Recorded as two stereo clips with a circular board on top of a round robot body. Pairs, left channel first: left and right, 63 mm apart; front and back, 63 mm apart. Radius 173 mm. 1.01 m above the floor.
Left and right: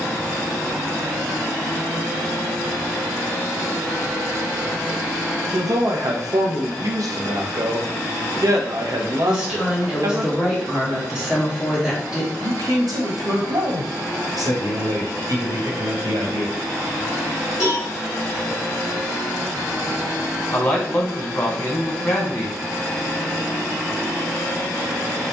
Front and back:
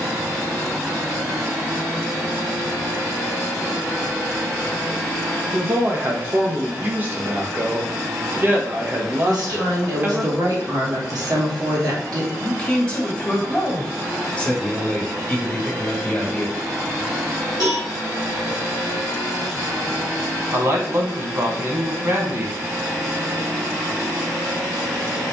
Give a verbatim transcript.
Although I had formerly used tobacco, yet I had lost it. Time it was the right part of the semaphore that did. You came to it through a grove, said the young lady, eagerly picking up the idea. A light London profiting with brandy.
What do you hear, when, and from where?
5.5 s a man speaking: 120° right, 0.8 m
9.3 s a woman speaking: 170° right, 1.6 m
12.4 s a man speaking: 70° right, 1.4 m
17.6 s a cowbell: 170° right, 1.6 m
20.5 s a man speaking: 145° left, 1.4 m